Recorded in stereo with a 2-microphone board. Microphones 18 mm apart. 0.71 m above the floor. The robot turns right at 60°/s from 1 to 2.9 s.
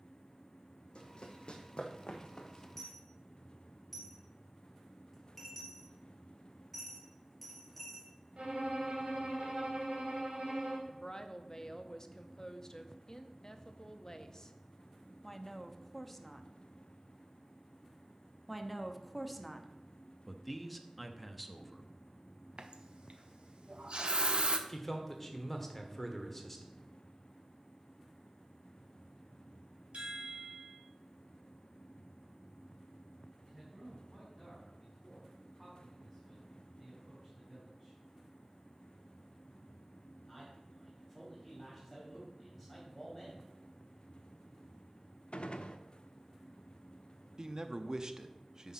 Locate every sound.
0.9 s running footsteps: 60° left (ahead or behind), 1.3 m
2.8 s a dropped coin: 10° left (ahead or behind), 3 m; by 8.1 s 5° left (ahead or behind), 3 m
8.4 s a violin: 55° right (ahead or behind), 3 m
10.9 s a woman speaking: 30° left (ahead or behind), 0.7 m
15.2 s a woman speaking: 10° left (ahead or behind), 0.8 m
18.5 s a woman speaking: centre (ahead or behind), 0.8 m
20.3 s a man speaking: centre (ahead or behind), 0.9 m
22.6 s a running tap: 60° right (ahead or behind), 0.8 m
24.7 s a man speaking: 10° left (ahead or behind), 1.6 m
29.9 s a chime: 85° right, 4.5 m
33.5 s a man speaking: 30° right (ahead or behind), 4.5 m
40.3 s a man speaking: 5° left (ahead or behind), 5 m
45.3 s a gunshot: 75° left (ahead or behind), 0.7 m
47.4 s a man speaking: 35° right (ahead or behind), 0.8 m